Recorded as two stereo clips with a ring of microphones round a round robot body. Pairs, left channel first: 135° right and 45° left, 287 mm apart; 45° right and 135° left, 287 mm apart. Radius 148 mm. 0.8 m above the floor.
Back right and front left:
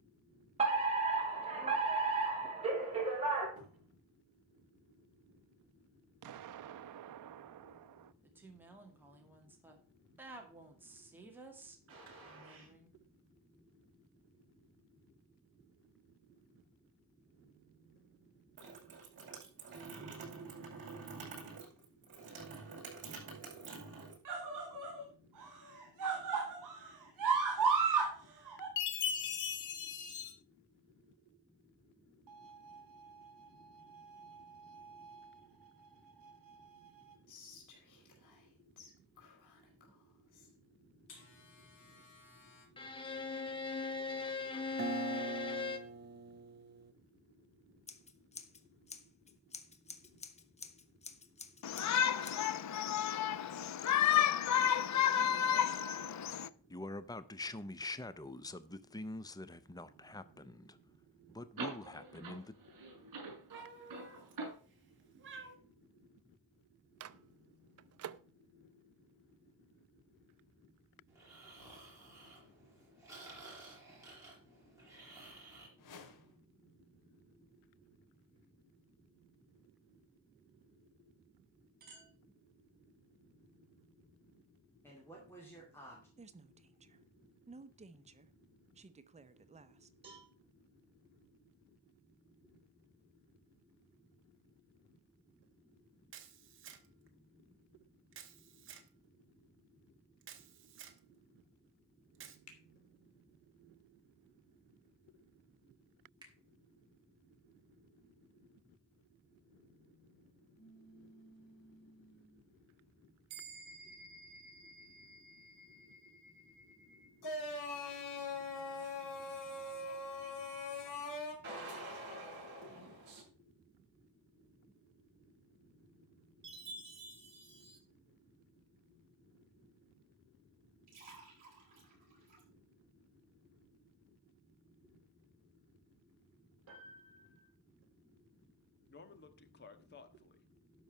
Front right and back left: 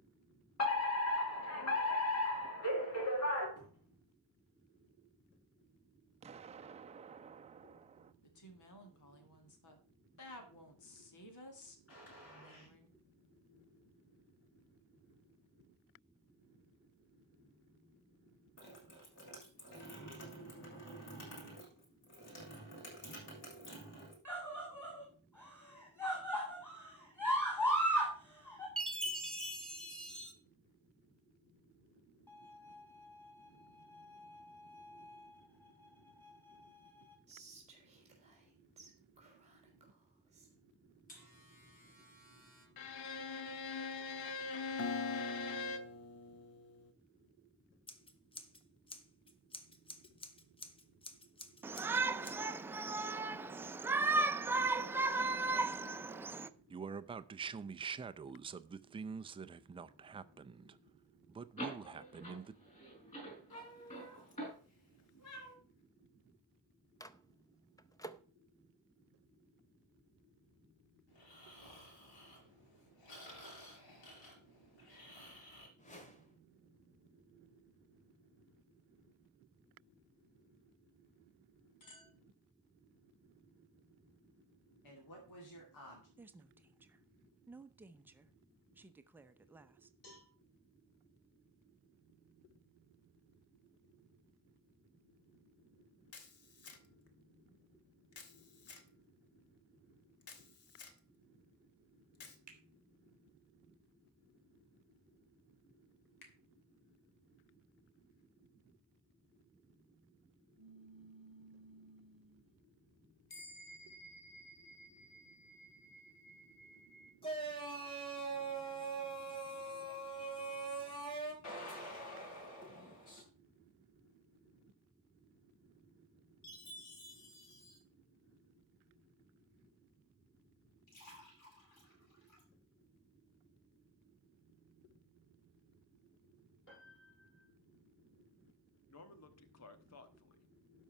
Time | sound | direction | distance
0.6 | a fire alarm | 20° right | 3.5 m
3.6 | a cupboard door | 5° right | 7 m
6.2 | an explosion | 65° left | 0.6 m
8.2 | a woman speaking | 40° right | 2 m
11.9 | a gunshot | straight ahead | 6.5 m
18.6 | dripping | 10° right | 7.5 m
24.2 | a scream | 35° left | 2.5 m
28.8 | a chime | 130° right | 1.6 m
32.3 | a violin | 40° left | 2.5 m
37.3 | whispering | 155° right | 4.5 m
41.1 | a buzzer | 110° right | 4 m
42.8 | a violin | 60° right | 1.0 m
44.8 | a guitar | 10° right | 1.0 m
47.9 | scissors | 95° right | 1.0 m
51.6 | a shout | 145° right | 0.7 m
56.7 | a man speaking | 170° left | 0.5 m
61.6 | a door slam | 20° left | 6.5 m
63.5 | a cat meowing | 5° right | 3 m
67.0 | a microwave | 30° left | 0.6 m
71.1 | snoring | 35° right | 4.5 m
75.8 | a whoosh | 110° right | 1.6 m
81.8 | a clink | 15° right | 6 m
84.8 | a man speaking | 55° right | 2.5 m
86.2 | a woman speaking | 60° left | 0.8 m
90.0 | a cowbell | 25° right | 5 m
96.1 | a camera shutter | 5° right | 1.5 m
102.5 | a finger snap | 160° right | 3 m
106.2 | a finger snap | 30° right | 3 m
110.6 | a pop | 135° right | 5.5 m
113.3 | a bell | 15° left | 3 m
117.2 | a shout | 115° right | 4.5 m
121.4 | a drill | 10° right | 6.5 m
126.4 | a chime | 15° right | 7.5 m
130.9 | a splash | 15° right | 6.5 m
136.7 | a piano | 5° left | 6.5 m
138.9 | a man speaking | 80° right | 1.2 m